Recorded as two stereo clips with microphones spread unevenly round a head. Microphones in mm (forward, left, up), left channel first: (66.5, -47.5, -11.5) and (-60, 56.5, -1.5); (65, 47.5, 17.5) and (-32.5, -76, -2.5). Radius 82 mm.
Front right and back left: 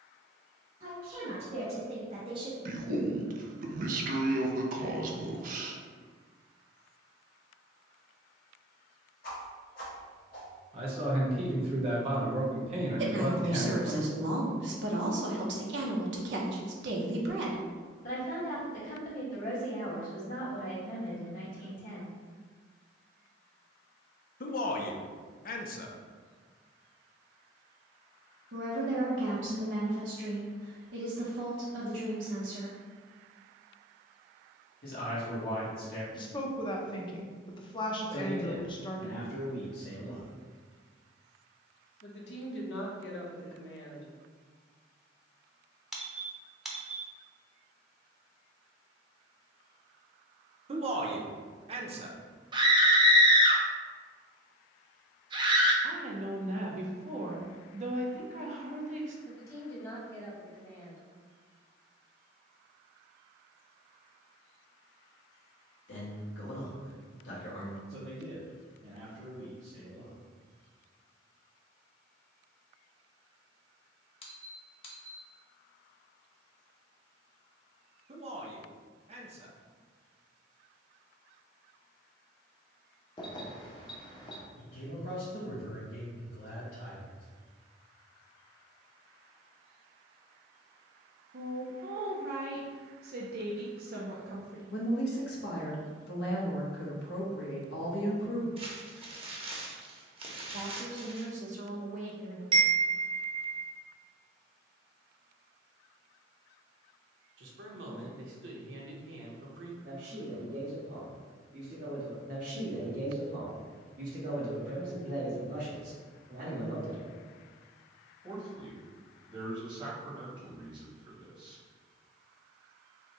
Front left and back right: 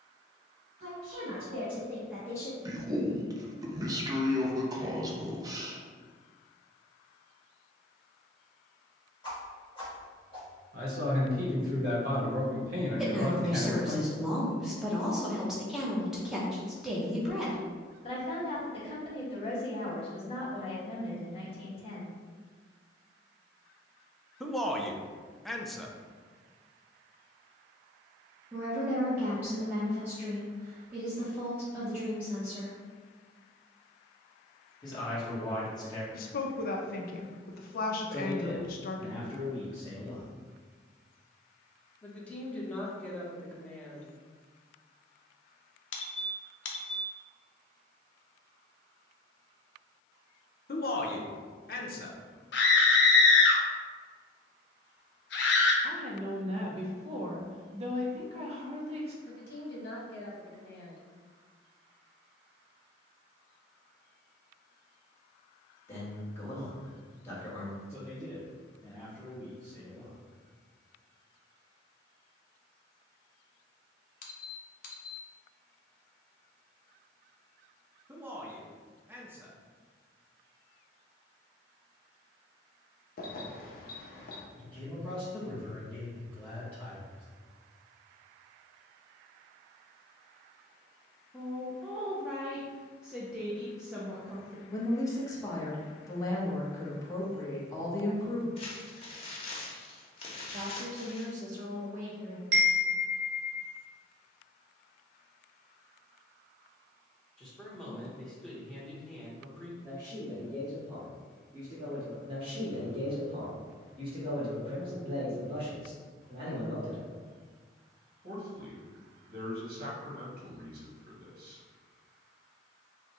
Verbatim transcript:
I try not to bear to think that they should. Behold, the mystery of the cosmos. I saw him peeking through that pot of broken paint on It your not only volcanic serves as coaster. lungs, but also helps the animal to catch its daily bread. But I found out that the company of the Rosy Hours was not what I had known it in nineteen ten. Who are you? Answer. Wherever there are gaps in the manifest dream, it is the fault of the dream sensor. His eyes were wide and staring. He spoke without thinking, with the flash of So anger we did, which started. And after a week, sailed on. But the team did not get up at the command. Who are you? Answer. I had known that before, though I think I hardly ex- But the team did not get up at the command. Then go along, Doctor Arnold. So they did, and after a week, sailed on. Who are you? Answer. He came across the river and gave me glad tidings. Oh, all right, said Davy, somewhat comforted. When the lease expired, the landlord could appropriate all the improvements. Doctors and nurses are on the way here in. Just for a moment, they stood hand in hand for brief. Bathsheba, the years upon, used to go into a Bathsheba, the years upon, used to go into a crimson blaze of bushes. An animal looked at her. Fourthly, there is a sacramental reason for this.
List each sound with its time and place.
0.8 s a woman speaking: 165° right, 2.0 m; by 2.5 s 80° left, 0.7 m
2.6 s a man speaking: 170° left, 0.6 m
9.2 s a whoosh: 5° right, 1.5 m
10.7 s a man speaking: 165° right, 1.4 m
13.0 s a woman speaking: 150° left, 0.9 m
18.0 s a woman speaking: 5° right, 1.8 m
24.4 s a man speaking: 45° right, 0.5 m
28.5 s a woman speaking: 155° left, 1.0 m
34.8 s a man speaking: 15° right, 1.6 m
36.1 s a woman speaking: 20° left, 0.7 m
38.1 s a man speaking: 15° right, 1.7 m
42.0 s a woman speaking: 30° right, 1.1 m
45.9 s a squeak: 50° left, 0.8 m
50.7 s a man speaking: 85° left, 0.7 m
52.5 s a scream: 75° left, 0.9 m
55.8 s a woman speaking: 175° right, 0.8 m
59.2 s a woman speaking: 35° left, 1.2 m
65.9 s a man speaking: 25° right, 1.8 m
67.9 s a man speaking: 145° left, 1.9 m
74.2 s a squeak: 20° left, 0.9 m
78.1 s a man speaking: 170° left, 0.6 m
83.2 s keys jangling: 25° left, 0.8 m
84.6 s a man speaking: 30° right, 1.1 m
91.3 s a woman speaking: 150° left, 0.6 m
94.7 s a woman speaking: 20° right, 1.2 m
98.6 s crumpling: 95° left, 0.8 m
100.5 s a woman speaking: 175° right, 0.9 m
102.5 s a chime: 160° right, 0.5 m
107.4 s a man speaking: 140° left, 1.1 m
109.8 s a man speaking: 165° left, 1.8 m
112.3 s a man speaking: straight behind, 1.7 m
118.2 s a man speaking: 155° right, 1.4 m